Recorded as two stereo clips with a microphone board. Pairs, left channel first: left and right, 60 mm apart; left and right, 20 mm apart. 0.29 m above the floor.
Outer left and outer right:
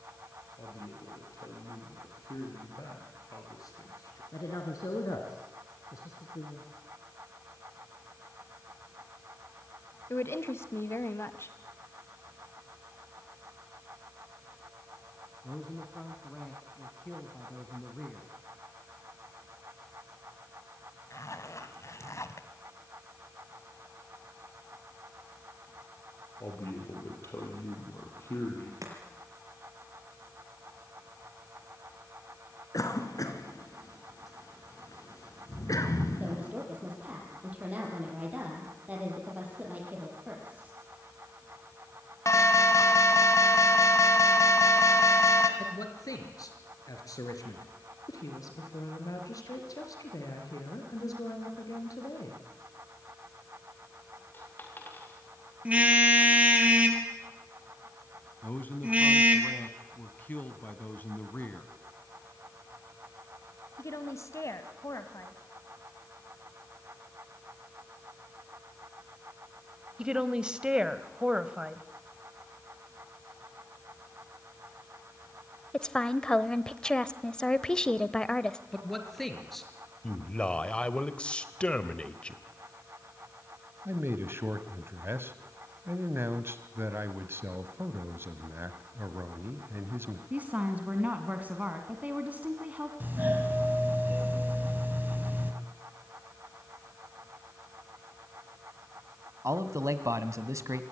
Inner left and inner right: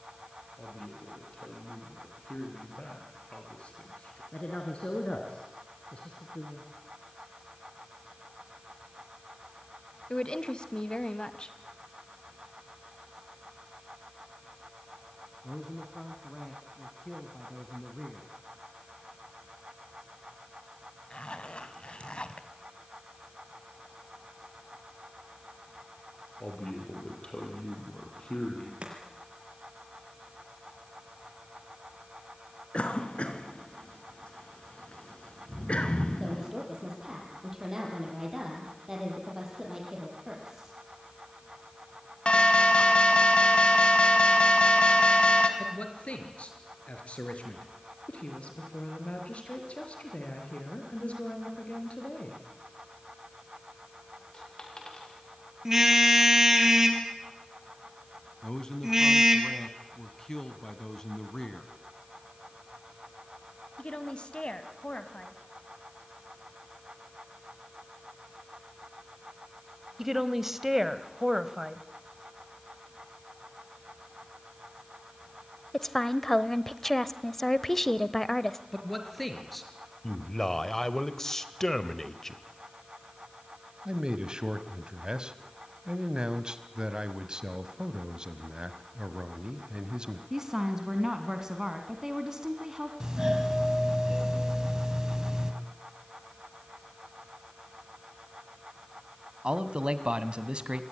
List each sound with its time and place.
0.6 s a man speaking: 65° left (ahead or behind), 7 m; by 4.2 s 75° left (ahead or behind), 6 m
4.3 s a woman speaking: 70° left (ahead or behind), 3.5 m
10.1 s a woman speaking: 45° left (ahead or behind), 1.5 m
15.4 s a man speaking: 10° left (ahead or behind), 2 m
21.1 s a zipper: 55° left (ahead or behind), 1.7 m
26.4 s a man speaking: 45° left (ahead or behind), 7 m
28.8 s chopping: 65° right (ahead or behind), 5 m
32.7 s a cough: 70° left (ahead or behind), 4 m
36.2 s a woman speaking: 30° right (ahead or behind), 9 m
42.2 s an alarm: 55° left (ahead or behind), 3 m
45.6 s a man speaking: 75° left (ahead or behind), 5 m
48.1 s a woman speaking: 75° left (ahead or behind), 5.5 m
54.3 s a dropped coin: 30° left (ahead or behind), 5 m
55.6 s a car horn: 20° right (ahead or behind), 3.5 m
58.4 s a man speaking: 30° left (ahead or behind), 1.8 m
63.8 s a woman speaking: 55° left (ahead or behind), 2 m
70.0 s a woman speaking: 15° right (ahead or behind), 1.5 m
75.7 s a woman speaking: 15° left (ahead or behind), 0.9 m
78.7 s a man speaking: 5° left (ahead or behind), 3.5 m
80.0 s a man speaking: 20° left (ahead or behind), 1.3 m
83.8 s a man speaking: 40° right (ahead or behind), 1.8 m
90.3 s a woman speaking: 30° right (ahead or behind), 2.5 m
93.0 s a doorbell: 35° right (ahead or behind), 2.5 m
99.4 s a man speaking: 55° right (ahead or behind), 1.9 m